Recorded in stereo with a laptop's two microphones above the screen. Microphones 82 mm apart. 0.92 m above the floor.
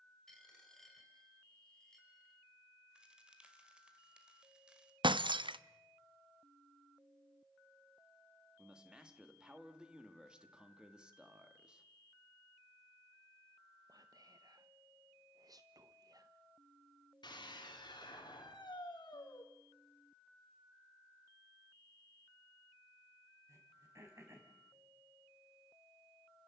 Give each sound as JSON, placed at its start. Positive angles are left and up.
{"t": 0.3, "sound": "a dropped coin", "side_deg": 5, "distance_m": 6.0}
{"t": 3.0, "sound": "a crack", "side_deg": -10, "distance_m": 1.4}
{"t": 5.0, "sound": "breaking glass", "side_deg": -80, "distance_m": 0.5}
{"t": 8.6, "sound": "a man speaking", "side_deg": -10, "distance_m": 1.4}
{"t": 13.9, "sound": "whispering", "side_deg": -50, "distance_m": 0.5}
{"t": 17.2, "sound": "a scream", "side_deg": 65, "distance_m": 2.0}
{"t": 23.5, "sound": "throat clearing", "side_deg": -35, "distance_m": 4.0}